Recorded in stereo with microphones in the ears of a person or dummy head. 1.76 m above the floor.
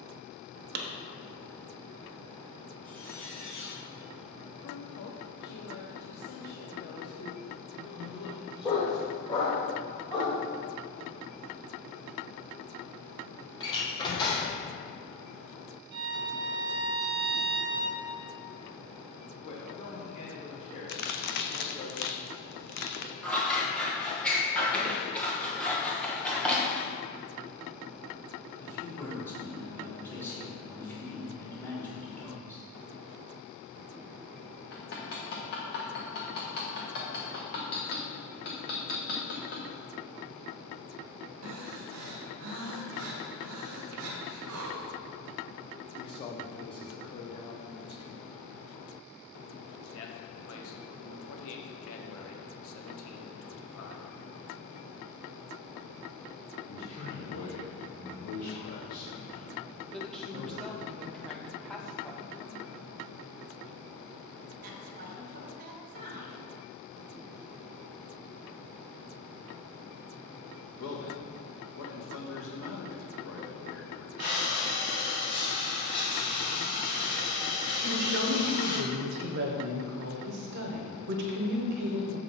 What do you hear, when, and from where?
0.8 s a clap: 60° right (ahead or behind), 1.0 m
2.8 s a zipper: 50° left (ahead or behind), 1.8 m
4.6 s a woman speaking: 60° left (ahead or behind), 0.8 m
7.8 s a dog barking: 30° left (ahead or behind), 2 m
13.6 s a door slam: 30° left (ahead or behind), 1.0 m
15.9 s a violin: 25° right (ahead or behind), 0.8 m
19.4 s a man speaking: 30° left (ahead or behind), 1.5 m
20.9 s a crack: 55° left (ahead or behind), 0.6 m
23.2 s scissors: 10° left (ahead or behind), 1.0 m
28.6 s a man speaking: 15° left (ahead or behind), 3 m
34.7 s hammering: 45° left (ahead or behind), 1.1 m
41.4 s breathing: 75° right (ahead or behind), 1.0 m
46.0 s a man speaking: 25° left (ahead or behind), 0.9 m
49.8 s a man speaking: 80° left, 1.2 m
56.7 s a man speaking: 50° left (ahead or behind), 1.8 m
59.9 s a woman speaking: 5° left (ahead or behind), 0.7 m
64.6 s a woman speaking: 45° right (ahead or behind), 1.4 m
70.8 s a man speaking: 75° left (ahead or behind), 1.7 m
74.2 s breathing: 35° left (ahead or behind), 2.5 m
77.8 s a woman speaking: 50° right (ahead or behind), 0.9 m